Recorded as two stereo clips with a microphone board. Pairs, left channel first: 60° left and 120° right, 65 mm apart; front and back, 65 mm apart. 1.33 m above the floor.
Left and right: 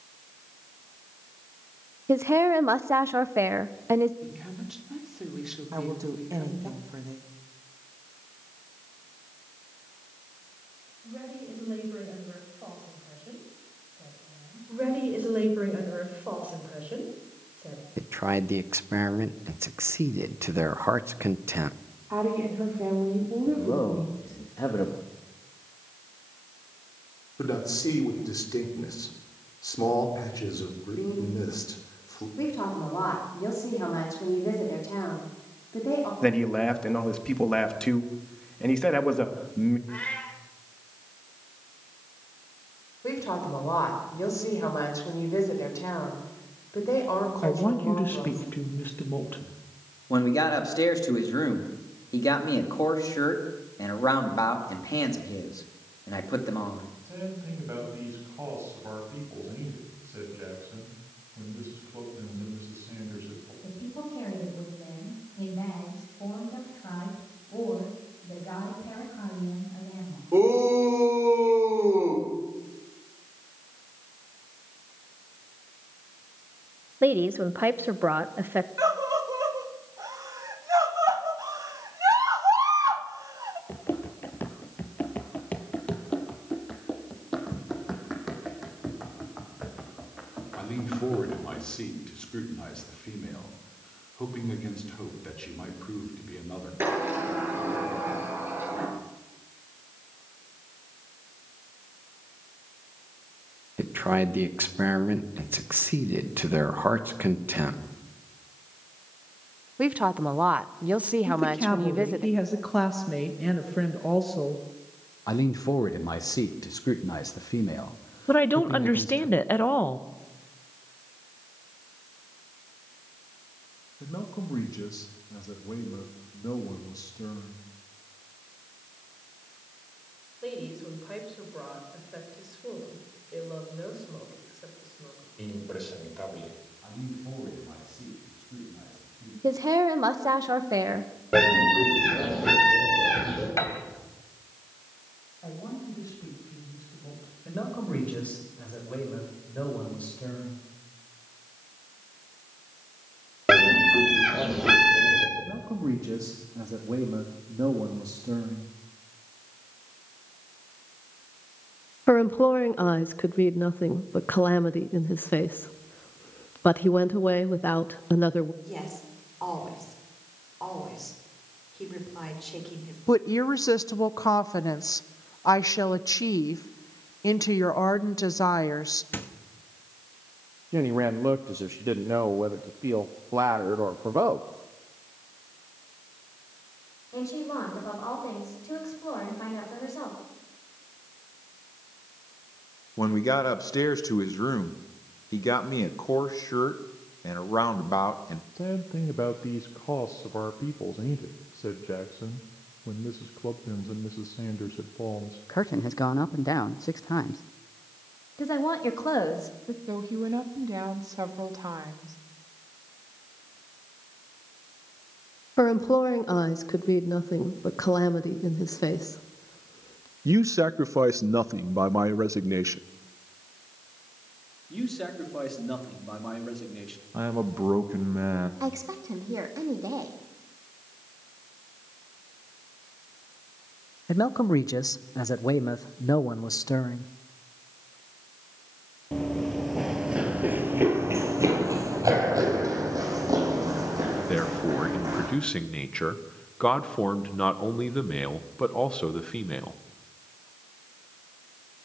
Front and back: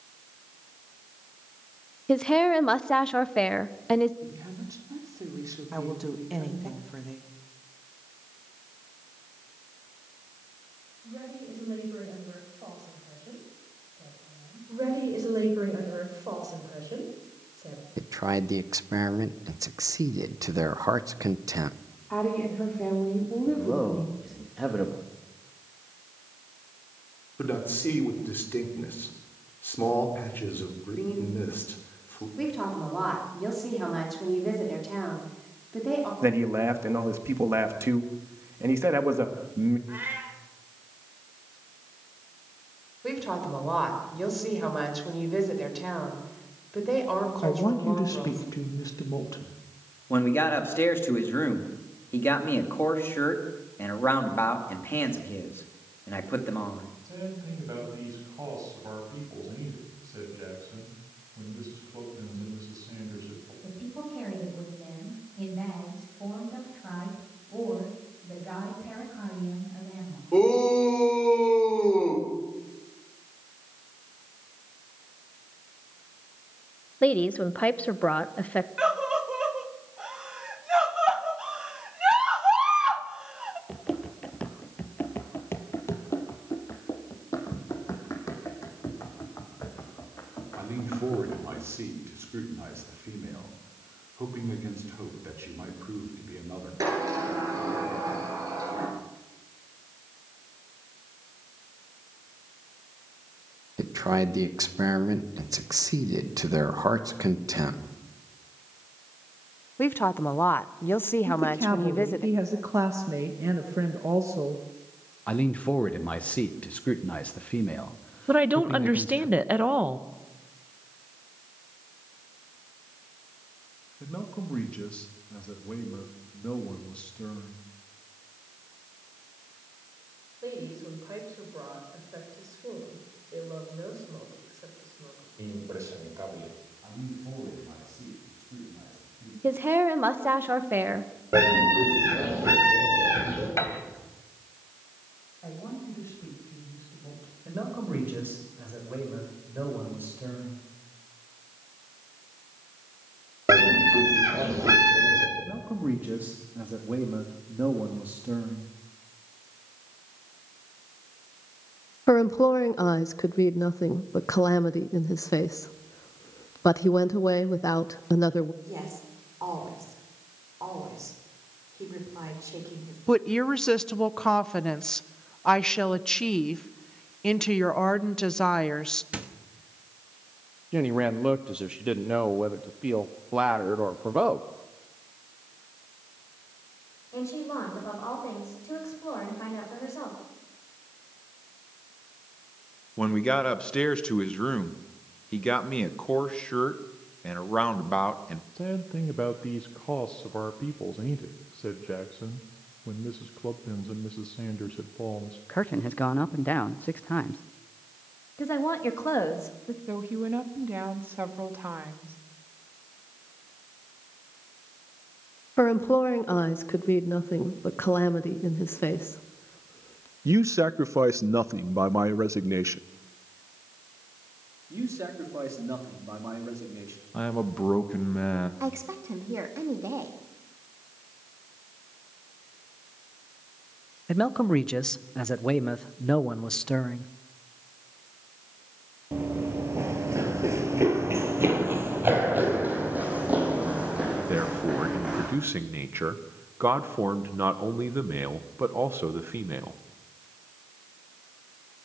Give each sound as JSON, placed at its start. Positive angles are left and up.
{"t": 2.1, "sound": "a woman speaking", "azimuth_deg": -80, "distance_m": 0.7}
{"t": 4.2, "sound": "a woman speaking", "azimuth_deg": 160, "distance_m": 3.0}
{"t": 5.7, "sound": "a woman speaking", "azimuth_deg": -95, "distance_m": 2.0}
{"t": 11.0, "sound": "a woman speaking", "azimuth_deg": 180, "distance_m": 8.5}
{"t": 14.7, "sound": "a woman speaking", "azimuth_deg": 175, "distance_m": 5.0}
{"t": 18.0, "sound": "a man speaking", "azimuth_deg": -165, "distance_m": 0.7}
{"t": 22.1, "sound": "a woman speaking", "azimuth_deg": -75, "distance_m": 3.0}
{"t": 23.5, "sound": "a man speaking", "azimuth_deg": 90, "distance_m": 1.6}
{"t": 27.4, "sound": "a man speaking", "azimuth_deg": 55, "distance_m": 4.0}
{"t": 32.4, "sound": "a woman speaking", "azimuth_deg": 90, "distance_m": 3.5}
{"t": 36.2, "sound": "a man speaking", "azimuth_deg": 140, "distance_m": 1.8}
{"t": 39.9, "sound": "a cat meowing", "azimuth_deg": 125, "distance_m": 3.0}
{"t": 43.0, "sound": "a woman speaking", "azimuth_deg": 90, "distance_m": 5.0}
{"t": 47.4, "sound": "a man speaking", "azimuth_deg": 5, "distance_m": 2.0}
{"t": 50.1, "sound": "a man speaking", "azimuth_deg": 50, "distance_m": 2.5}
{"t": 57.0, "sound": "a man speaking", "azimuth_deg": -160, "distance_m": 9.0}
{"t": 63.6, "sound": "a woman speaking", "azimuth_deg": 90, "distance_m": 7.0}
{"t": 70.3, "sound": "a shout", "azimuth_deg": -75, "distance_m": 6.0}
{"t": 77.0, "sound": "a woman speaking", "azimuth_deg": -65, "distance_m": 0.9}
{"t": 78.8, "sound": "a scream", "azimuth_deg": -100, "distance_m": 1.7}
{"t": 83.7, "sound": "running footsteps", "azimuth_deg": 85, "distance_m": 1.7}
{"t": 90.6, "sound": "a man speaking", "azimuth_deg": 135, "distance_m": 4.5}
{"t": 96.8, "sound": "a sliding door", "azimuth_deg": -170, "distance_m": 9.0}
{"t": 103.8, "sound": "a man speaking", "azimuth_deg": -175, "distance_m": 1.3}
{"t": 109.8, "sound": "a woman speaking", "azimuth_deg": -55, "distance_m": 0.6}
{"t": 111.3, "sound": "a woman speaking", "azimuth_deg": 150, "distance_m": 1.4}
{"t": 115.3, "sound": "a man speaking", "azimuth_deg": 65, "distance_m": 1.0}
{"t": 118.3, "sound": "a woman speaking", "azimuth_deg": 120, "distance_m": 0.8}
{"t": 124.0, "sound": "a man speaking", "azimuth_deg": 70, "distance_m": 2.0}
{"t": 130.4, "sound": "a woman speaking", "azimuth_deg": 155, "distance_m": 5.5}
{"t": 135.4, "sound": "a man speaking", "azimuth_deg": 150, "distance_m": 5.5}
{"t": 136.8, "sound": "a man speaking", "azimuth_deg": 170, "distance_m": 7.0}
{"t": 139.4, "sound": "a woman speaking", "azimuth_deg": -130, "distance_m": 1.3}
{"t": 141.3, "sound": "a scream", "azimuth_deg": 150, "distance_m": 6.0}
{"t": 143.6, "sound": "a piano", "azimuth_deg": 35, "distance_m": 2.5}
{"t": 145.4, "sound": "a man speaking", "azimuth_deg": 40, "distance_m": 6.0}
{"t": 147.4, "sound": "a man speaking", "azimuth_deg": 125, "distance_m": 7.0}
{"t": 153.5, "sound": "a scream", "azimuth_deg": 160, "distance_m": 3.5}
{"t": 155.4, "sound": "a man speaking", "azimuth_deg": -120, "distance_m": 1.8}
{"t": 162.1, "sound": "a woman speaking", "azimuth_deg": 5, "distance_m": 0.5}
{"t": 168.6, "sound": "a woman speaking", "azimuth_deg": 150, "distance_m": 5.5}
{"t": 173.1, "sound": "a woman speaking", "azimuth_deg": 80, "distance_m": 0.6}
{"t": 179.1, "sound": "a squeak", "azimuth_deg": 115, "distance_m": 1.1}
{"t": 180.7, "sound": "a man speaking", "azimuth_deg": -110, "distance_m": 0.6}
{"t": 187.1, "sound": "a woman speaking", "azimuth_deg": 35, "distance_m": 7.0}
{"t": 193.0, "sound": "a man speaking", "azimuth_deg": 75, "distance_m": 0.9}
{"t": 198.6, "sound": "a man speaking", "azimuth_deg": 70, "distance_m": 1.0}
{"t": 205.5, "sound": "a man speaking", "azimuth_deg": 60, "distance_m": 0.6}
{"t": 208.4, "sound": "a woman speaking", "azimuth_deg": 40, "distance_m": 1.7}
{"t": 209.9, "sound": "a woman speaking", "azimuth_deg": -125, "distance_m": 1.6}
{"t": 215.6, "sound": "a woman speaking", "azimuth_deg": 50, "distance_m": 0.7}
{"t": 220.2, "sound": "a man speaking", "azimuth_deg": -145, "distance_m": 0.5}
{"t": 224.7, "sound": "a man speaking", "azimuth_deg": 145, "distance_m": 3.0}
{"t": 227.1, "sound": "a man speaking", "azimuth_deg": -70, "distance_m": 1.0}
{"t": 228.6, "sound": "a woman speaking", "azimuth_deg": -140, "distance_m": 2.0}
{"t": 234.1, "sound": "a man speaking", "azimuth_deg": 80, "distance_m": 0.6}
{"t": 239.1, "sound": "running footsteps", "azimuth_deg": 135, "distance_m": 2.5}
{"t": 244.3, "sound": "a man speaking", "azimuth_deg": 135, "distance_m": 1.0}